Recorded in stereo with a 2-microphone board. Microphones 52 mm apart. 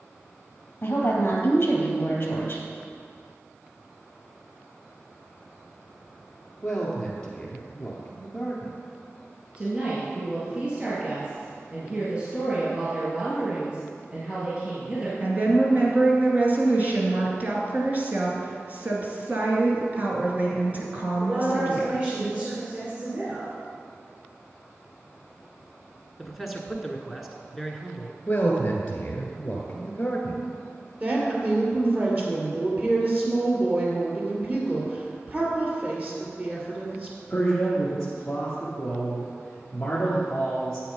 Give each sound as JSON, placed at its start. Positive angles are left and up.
{"t": 0.8, "sound": "a woman speaking", "side_deg": 35, "distance_m": 2.0}
{"t": 6.6, "sound": "a man speaking", "side_deg": 10, "distance_m": 2.5}
{"t": 9.6, "sound": "a woman speaking", "side_deg": -20, "distance_m": 2.5}
{"t": 15.2, "sound": "a woman speaking", "side_deg": -35, "distance_m": 1.9}
{"t": 21.2, "sound": "a woman speaking", "side_deg": -30, "distance_m": 2.5}
{"t": 26.2, "sound": "a man speaking", "side_deg": -5, "distance_m": 1.1}
{"t": 28.3, "sound": "a man speaking", "side_deg": 20, "distance_m": 1.5}
{"t": 31.0, "sound": "a woman speaking", "side_deg": -30, "distance_m": 2.5}
{"t": 37.3, "sound": "a man speaking", "side_deg": 10, "distance_m": 2.0}